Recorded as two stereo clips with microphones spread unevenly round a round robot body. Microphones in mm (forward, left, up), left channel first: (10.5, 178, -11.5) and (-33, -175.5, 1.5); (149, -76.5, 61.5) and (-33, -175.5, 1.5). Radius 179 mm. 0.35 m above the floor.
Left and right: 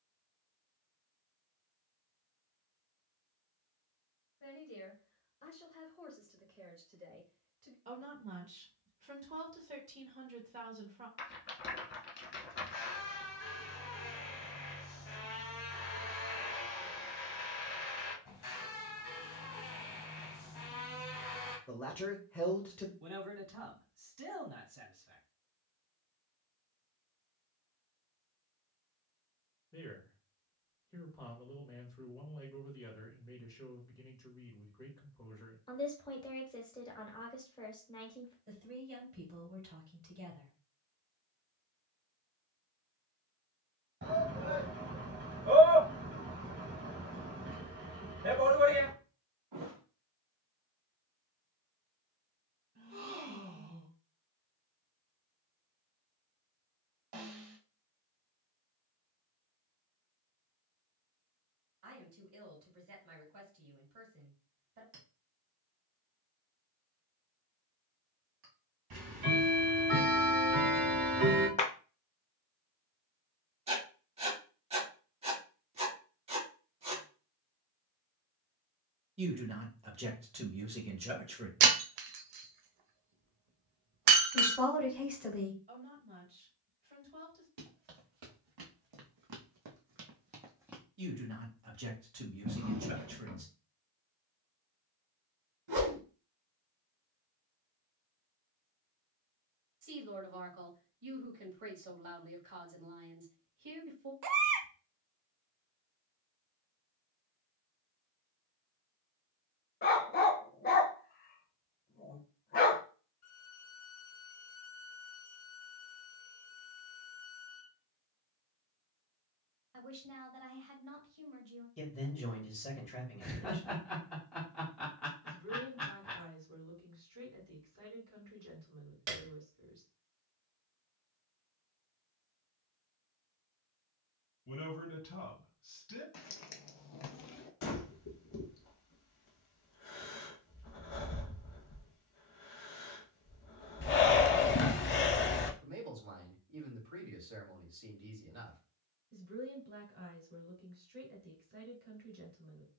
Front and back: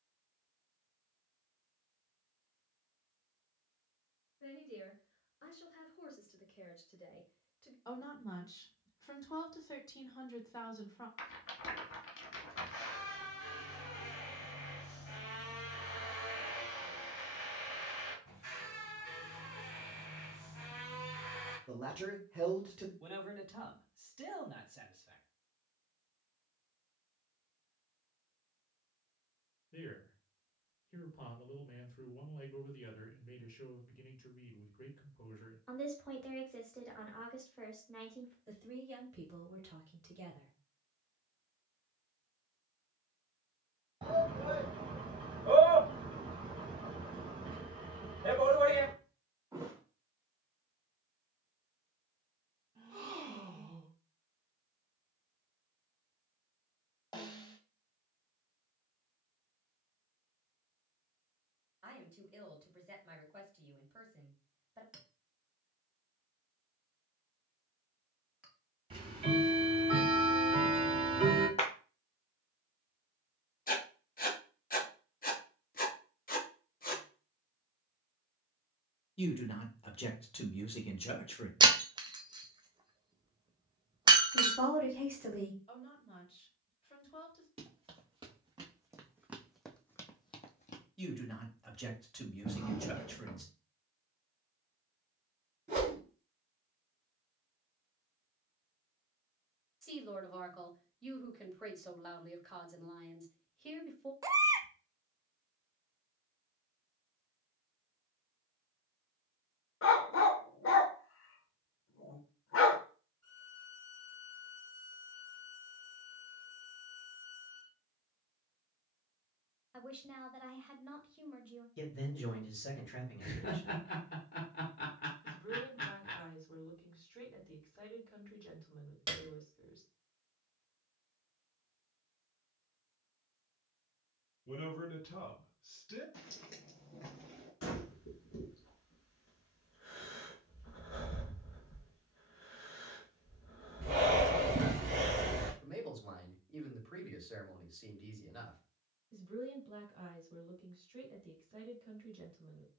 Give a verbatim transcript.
Oh, not much. From twelve to thirteen hundred thousand francs. The latter held to whenever in a tub. Still not satisfied. There. Hereupon the little man threw one leg over the other and made a show of beginning to read with great composure. On this point there existed, on August first, nineteen... The three young people were talking together. Åh! Her går det gå igen! I am too ill to present my request to you in person, but... You do not object to music in church, for... He swallowed it hastily. Oh, not much. From twelve to... You do not object to music in church, for instance. See, Lord of Arkle, you who can prate so loudly of cods and lions, here before... I wish now that I had not humored you. Yet then joined his second trapping expedition. His brilliant black eyes were looking straight at the excited country gentleman with grey whiskers. Went over in a tub. Still... To Mabel's mind, even the previous ceremonies seemed easy enough. His brilliant black eyes were looking straight at the excited country gentleman with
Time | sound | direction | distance
4.4 | a woman speaking | 40° left | 1.9 m
7.8 | a woman speaking | 60° right | 1.0 m
11.2 | a rattle | 20° left | 0.9 m
12.5 | a squeak | 40° left | 1.5 m
18.2 | a squeak | 95° left | 1.6 m
21.7 | a man speaking | 160° left | 1.0 m
23.0 | a man speaking | 80° right | 2.5 m
29.7 | a man speaking | 25° left | 1.1 m
35.7 | a woman speaking | 145° left | 1.0 m
38.5 | a woman speaking | 135° right | 1.5 m
44.0 | a shout | 140° right | 1.4 m
49.5 | a thud | 80° right | 1.8 m
52.8 | a gasp | 140° right | 1.4 m
57.1 | a snare drum | 45° right | 0.9 m
61.8 | a woman speaking | 80° right | 2 m
64.9 | a clink | 75° right | 1.8 m
68.9 | ticking | 100° right | 2.5 m
71.6 | a clap | 80° left | 0.6 m
73.7 | writing | 25° right | 1.1 m
79.2 | a man speaking | 35° right | 1.0 m
81.6 | breaking glass | 100° right | 0.7 m
84.3 | a woman speaking | 175° left | 1.3 m
85.7 | a woman speaking | 40° right | 1.9 m
87.6 | running footsteps | 85° right | 1.9 m
91.0 | a man speaking | 75° right | 1.7 m
92.5 | a drawer | 50° right | 1.1 m
95.7 | a whoosh | 110° right | 2.5 m
99.8 | a woman speaking | 70° right | 1.7 m
104.2 | a baby crying | 100° right | 0.6 m
109.8 | a dog barking | 25° left | 0.5 m
113.2 | a violin | 115° left | 1.6 m
119.7 | a woman speaking | 80° right | 1.4 m
121.8 | a man speaking | 25° left | 1.8 m
123.2 | laughter | straight ahead | 1.4 m
125.2 | a woman speaking | 60° right | 2 m
129.1 | a piano | 90° right | 0.9 m
134.5 | a man speaking | 45° left | 2 m
136.1 | footsteps | 60° left | 1.2 m
137.6 | breathing | 55° left | 1.0 m
143.8 | breathing | 145° left | 0.5 m
145.6 | a man speaking | 75° right | 2 m
149.1 | a woman speaking | 150° right | 1.3 m